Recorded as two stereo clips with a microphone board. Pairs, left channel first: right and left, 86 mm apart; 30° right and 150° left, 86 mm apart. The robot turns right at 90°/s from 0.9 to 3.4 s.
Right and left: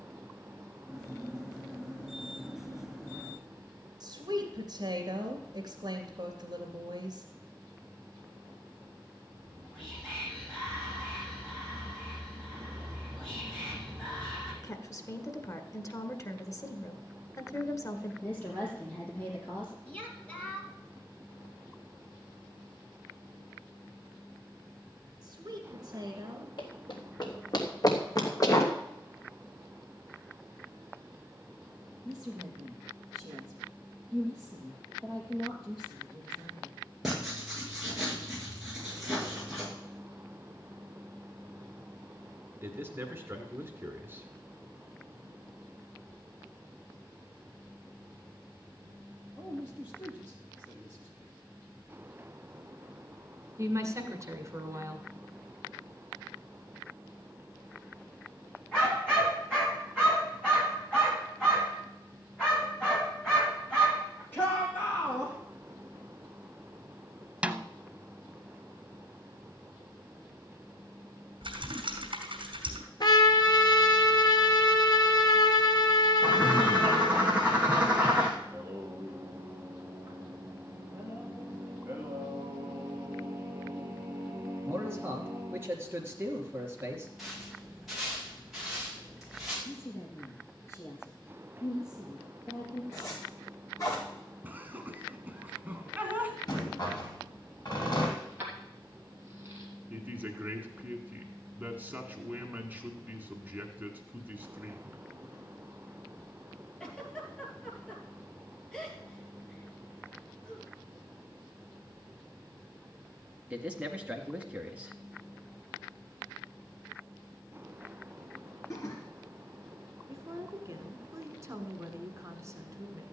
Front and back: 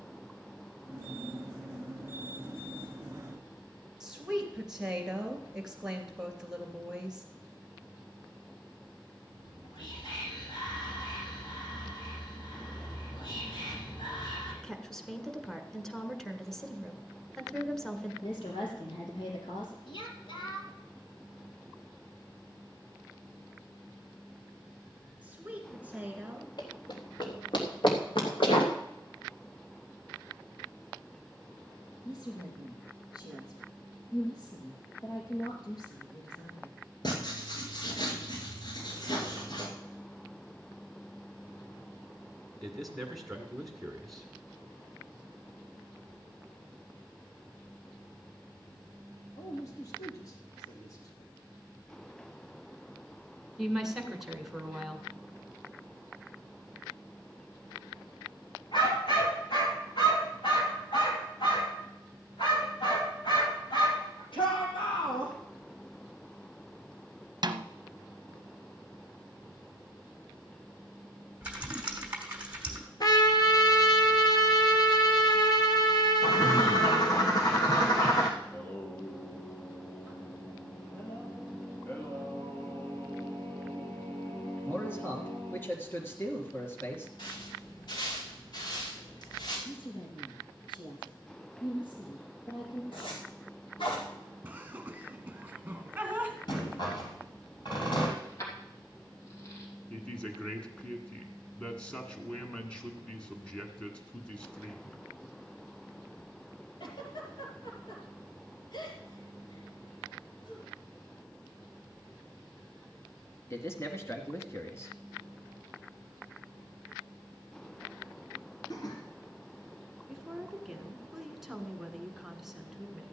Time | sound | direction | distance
4.0 | a woman speaking | 70° left | 2.5 m
9.4 | whispering | 5° right | 7.5 m
14.6 | a woman speaking | 110° right | 1.3 m
18.2 | a woman speaking | 20° right | 6 m
19.9 | a woman speaking | 15° right | 3 m
25.2 | a woman speaking | 85° left | 1.6 m
26.6 | running footsteps | 60° right | 3 m
32.0 | a woman speaking | straight ahead | 5.5 m
37.0 | writing | 5° left | 8 m
42.6 | a man speaking | 60° left | 1.8 m
49.4 | a man speaking | 10° left | 4.5 m
53.6 | a woman speaking | 70° left | 1.8 m
58.7 | a dog barking | 10° right | 10 m
64.3 | a shout | 20° right | 6.5 m
67.4 | a snare drum | 165° left | 0.7 m
71.4 | typing on a keyboard | 75° left | 2.5 m
73.0 | a trumpet | 60° right | 1.3 m
76.2 | a bird | 15° left | 3 m
78.4 | singing | 30° left | 2 m
84.6 | a man speaking | 30° left | 3 m
87.2 | footsteps | straight ahead | 4 m
89.7 | a woman speaking | 30° right | 4.5 m
92.9 | a zipper | 35° right | 5 m
94.4 | laughter | 120° left | 1.7 m
96.5 | a rattle | 50° right | 4 m
98.2 | keys jangling | 25° left | 3 m
99.9 | a woman speaking | 40° left | 1.8 m
106.8 | a giggle | 10° right | 2.5 m
113.5 | a man speaking | 20° left | 1.9 m
118.7 | laughter | 45° right | 2.5 m
120.1 | a woman speaking | 70° left | 1.4 m